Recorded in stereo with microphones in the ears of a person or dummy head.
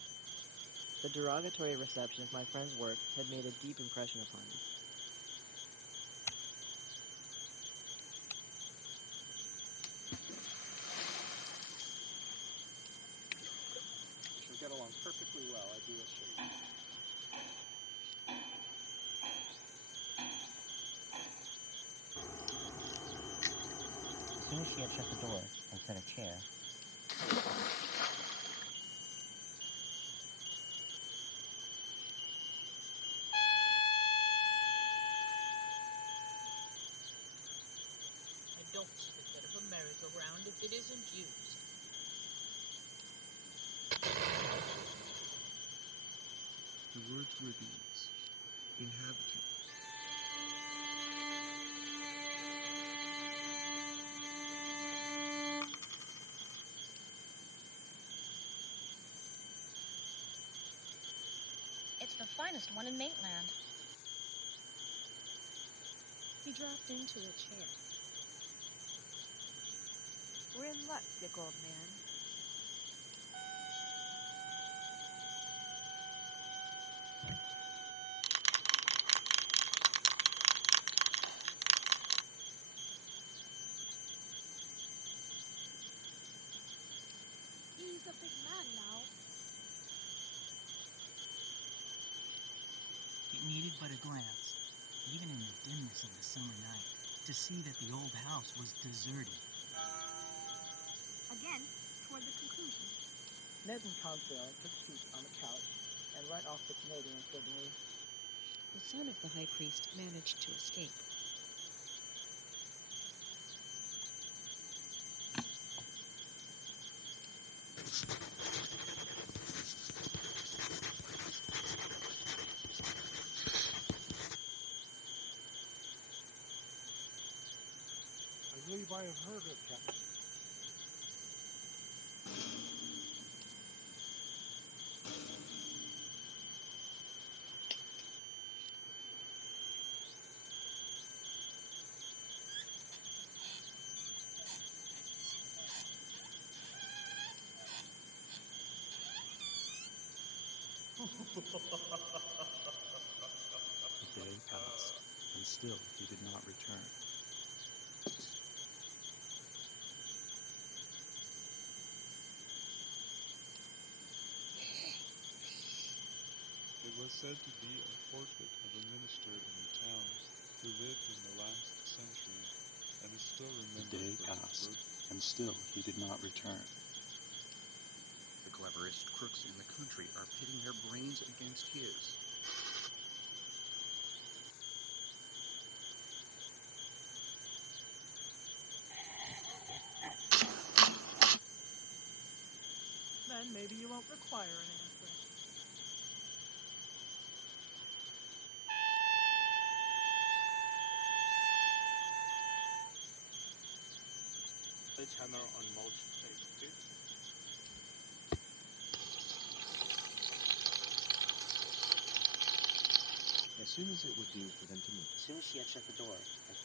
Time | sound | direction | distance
1.0 | a man speaking | 40° right (ahead or behind) | ?
6.3 | scissors | 15° left (ahead or behind) | ?
9.8 | a splash | 50° left (ahead or behind) | ?
14.4 | a man speaking | 25° right (ahead or behind) | ?
16.4 | ticking | 35° right (ahead or behind) | ?
22.2 | a crack | 15° left (ahead or behind) | ?
24.4 | a man speaking | 15° right (ahead or behind) | ?
27.1 | a splash | 50° left (ahead or behind) | ?
28.7 | an alarm | 20° left (ahead or behind) | ?
33.3 | a trumpet | 35° left (ahead or behind) | ?
38.6 | a woman speaking | 75° right (ahead or behind) | ?
43.9 | an explosion | 50° right (ahead or behind) | ?
46.9 | a man speaking | 55° right (ahead or behind) | ?
49.7 | a violin | 10° right (ahead or behind) | ?
55.6 | a dropped coin | 15° left (ahead or behind) | ?
62.0 | a woman speaking | 5° right (ahead or behind) | ?
66.5 | a woman speaking | 45° right (ahead or behind) | ?
70.5 | a woman speaking | 20° left (ahead or behind) | ?
73.3 | a trumpet | 40° right (ahead or behind) | ?
77.2 | ticking | 35° right (ahead or behind) | ?
81.2 | a clap | 60° right (ahead or behind) | ?
87.8 | a woman speaking | 25° right (ahead or behind) | ?
93.3 | a man speaking | 75° right (ahead or behind) | ?
99.7 | a bell | 70° right (ahead or behind) | ?
101.3 | a woman speaking | 55° right (ahead or behind) | ?
103.6 | a man speaking | 15° left (ahead or behind) | ?
108.7 | a woman speaking | 45° right (ahead or behind) | ?
115.3 | a drawer | centre (ahead or behind) | ?
117.8 | writing | 70° left (ahead or behind) | ?
123.4 | tearing paper | 85° right | ?
128.5 | a man speaking | 15° right (ahead or behind) | ?
129.9 | tapping | 45° right (ahead or behind) | ?
132.2 | a rattle | 65° left (ahead or behind) | ?
137.7 | a dropped coin | 55° left (ahead or behind) | ?
142.5 | a squeak | 40° right (ahead or behind) | ?
151.0 | laughter | 20° right (ahead or behind) | ?
154.0 | a man speaking | 55° left (ahead or behind) | ?
158.1 | writing | 25° left (ahead or behind) | ?
164.5 | breathing | 50° right (ahead or behind) | ?
166.8 | a man speaking | 45° right (ahead or behind) | ?
173.8 | a man speaking | 25° left (ahead or behind) | ?
178.4 | a man speaking | 85° right | ?
182.4 | a gunshot | 90° right | ?
188.9 | laughter | 5° right (ahead or behind) | ?
190.3 | chopping | 80° right | ?
193.3 | a woman speaking | 10° left (ahead or behind) | ?
198.7 | a trumpet | 45° right (ahead or behind) | ?
205.0 | hammering | 65° left (ahead or behind) | ?
208.9 | frying | 20° right (ahead or behind) | ?
213.6 | a man speaking | 20° left (ahead or behind) | ?
215.2 | a man speaking | 20° left (ahead or behind) | ?